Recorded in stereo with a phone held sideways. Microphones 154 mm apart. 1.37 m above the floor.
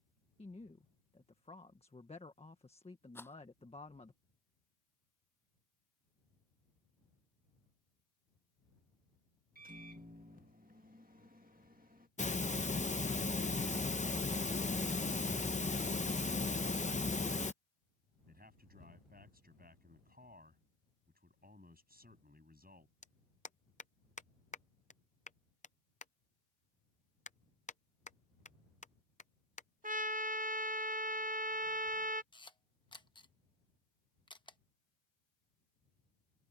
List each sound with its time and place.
0.4 s a woman speaking: 45° left (ahead or behind)
3.1 s a rattle: 15° left (ahead or behind)
9.6 s a microwave: 70° right (ahead or behind)
12.2 s a hiss: 50° left (ahead or behind)
18.3 s a man speaking: 75° right (ahead or behind)
23.0 s a clap: 50° left (ahead or behind)
29.8 s a trumpet: 60° right (ahead or behind)
32.3 s a camera shutter: 30° left (ahead or behind)